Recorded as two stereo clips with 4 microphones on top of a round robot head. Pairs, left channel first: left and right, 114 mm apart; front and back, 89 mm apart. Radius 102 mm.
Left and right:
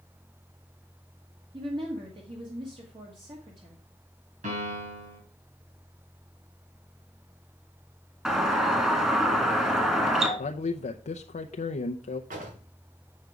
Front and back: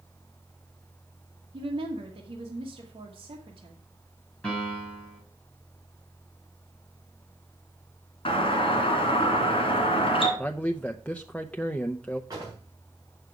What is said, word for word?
He remembered that he was Mister Forbes' secretary. I believe that this criterion failed.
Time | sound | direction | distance
1.5 | a woman speaking | 140° right | 1.6 m
4.4 | a piano | 80° right | 6.5 m
8.2 | a doorbell | 5° right | 3 m
10.4 | a man speaking | 80° left | 0.7 m
12.3 | a drawer | 115° right | 1.7 m